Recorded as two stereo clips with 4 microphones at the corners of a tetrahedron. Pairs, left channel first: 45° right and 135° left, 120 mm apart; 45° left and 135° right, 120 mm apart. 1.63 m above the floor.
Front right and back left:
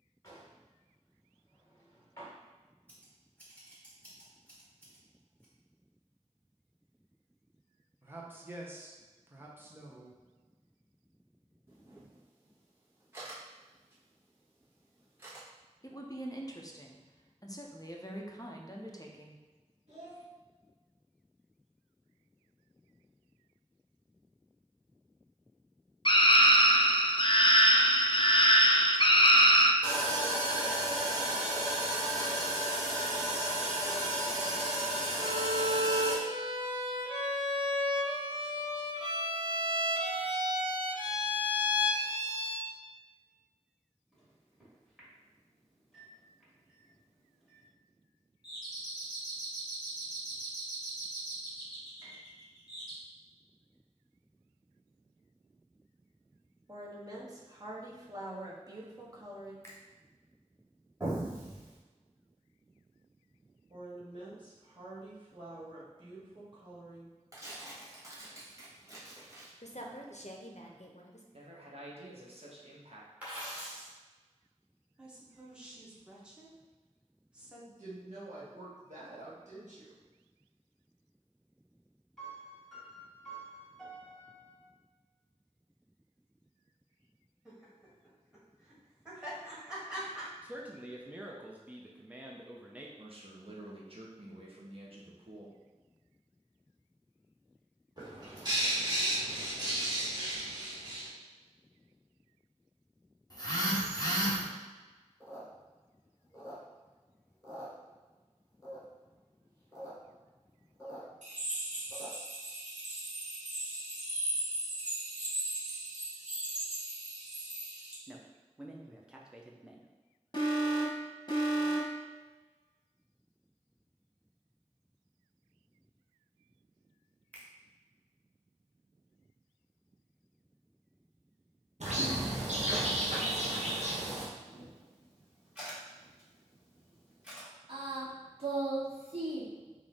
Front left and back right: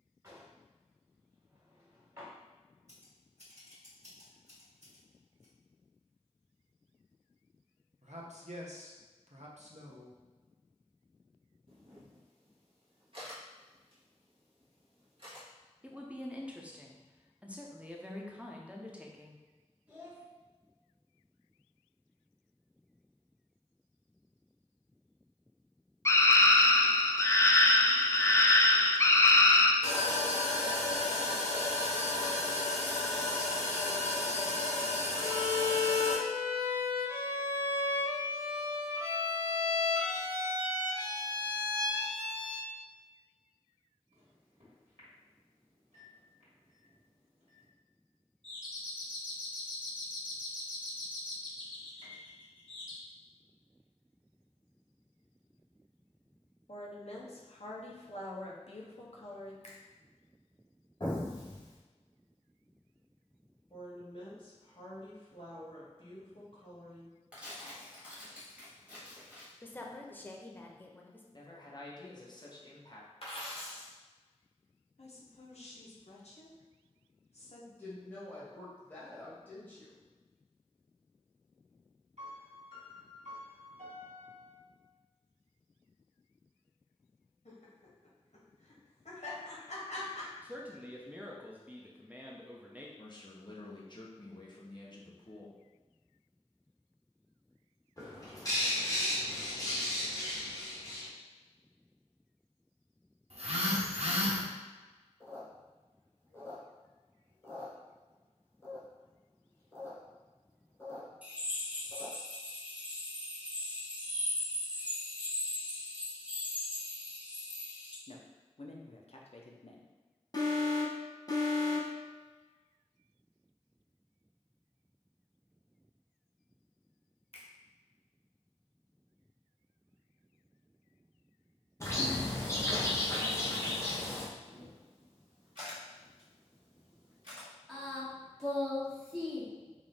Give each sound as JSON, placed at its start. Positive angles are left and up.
{"t": 0.2, "sound": "a drawer", "azimuth_deg": -95, "distance_m": 1.5}
{"t": 2.9, "sound": "scissors", "azimuth_deg": -125, "distance_m": 1.5}
{"t": 8.0, "sound": "a man speaking", "azimuth_deg": -155, "distance_m": 0.9}
{"t": 11.7, "sound": "a camera shutter", "azimuth_deg": -160, "distance_m": 1.4}
{"t": 15.8, "sound": "a woman speaking", "azimuth_deg": -70, "distance_m": 0.6}
{"t": 19.9, "sound": "a child speaking", "azimuth_deg": 150, "distance_m": 1.6}
{"t": 26.1, "sound": "a scream", "azimuth_deg": -10, "distance_m": 0.5}
{"t": 29.8, "sound": "sawing", "azimuth_deg": 55, "distance_m": 1.7}
{"t": 35.2, "sound": "a violin", "azimuth_deg": 165, "distance_m": 0.7}
{"t": 44.1, "sound": "a microwave", "azimuth_deg": -135, "distance_m": 1.7}
{"t": 48.4, "sound": "a doorbell", "azimuth_deg": -95, "distance_m": 1.2}
{"t": 52.0, "sound": "a piano", "azimuth_deg": -160, "distance_m": 1.6}
{"t": 56.7, "sound": "a woman speaking", "azimuth_deg": 75, "distance_m": 1.0}
{"t": 59.6, "sound": "a finger snap", "azimuth_deg": 20, "distance_m": 0.9}
{"t": 61.0, "sound": "an explosion", "azimuth_deg": 80, "distance_m": 2.0}
{"t": 63.7, "sound": "a woman speaking", "azimuth_deg": 85, "distance_m": 1.8}
{"t": 67.3, "sound": "tearing paper", "azimuth_deg": 155, "distance_m": 1.5}
{"t": 69.6, "sound": "a woman speaking", "azimuth_deg": -25, "distance_m": 0.6}
{"t": 71.3, "sound": "a man speaking", "azimuth_deg": 100, "distance_m": 1.0}
{"t": 73.2, "sound": "a dropped coin", "azimuth_deg": 60, "distance_m": 1.9}
{"t": 75.0, "sound": "a woman speaking", "azimuth_deg": 55, "distance_m": 1.0}
{"t": 77.8, "sound": "a woman speaking", "azimuth_deg": 120, "distance_m": 1.6}
{"t": 82.2, "sound": "a piano", "azimuth_deg": -135, "distance_m": 1.7}
{"t": 87.5, "sound": "laughter", "azimuth_deg": 50, "distance_m": 1.9}
{"t": 90.4, "sound": "a man speaking", "azimuth_deg": -175, "distance_m": 0.6}
{"t": 93.0, "sound": "a man speaking", "azimuth_deg": 95, "distance_m": 1.0}
{"t": 98.0, "sound": "a bird", "azimuth_deg": 95, "distance_m": 1.6}
{"t": 103.3, "sound": "a phone buzzing", "azimuth_deg": -100, "distance_m": 0.9}
{"t": 105.2, "sound": "a squeak", "azimuth_deg": 5, "distance_m": 1.8}
{"t": 111.2, "sound": "a drill", "azimuth_deg": 145, "distance_m": 0.9}
{"t": 118.1, "sound": "a man speaking", "azimuth_deg": 50, "distance_m": 0.7}
{"t": 120.3, "sound": "an alarm", "azimuth_deg": 0, "distance_m": 1.0}
{"t": 127.3, "sound": "a finger snap", "azimuth_deg": 30, "distance_m": 1.0}
{"t": 131.8, "sound": "a bird", "azimuth_deg": 110, "distance_m": 1.0}
{"t": 134.4, "sound": "a camera shutter", "azimuth_deg": -150, "distance_m": 1.7}
{"t": 137.7, "sound": "singing", "azimuth_deg": 135, "distance_m": 1.5}